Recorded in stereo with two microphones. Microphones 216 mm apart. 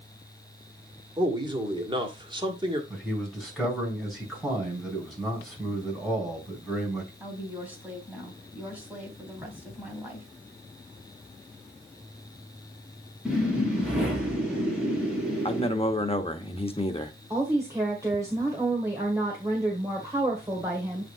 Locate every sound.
1.2 s a man speaking: 20° right (ahead or behind), 1.3 m
2.9 s a man speaking: centre (ahead or behind), 4.5 m
7.2 s a woman speaking: 5° right (ahead or behind), 3 m
13.2 s a whoosh: 5° right (ahead or behind), 3 m
15.4 s a man speaking: 25° left (ahead or behind), 0.9 m
17.3 s a woman speaking: 15° right (ahead or behind), 1.6 m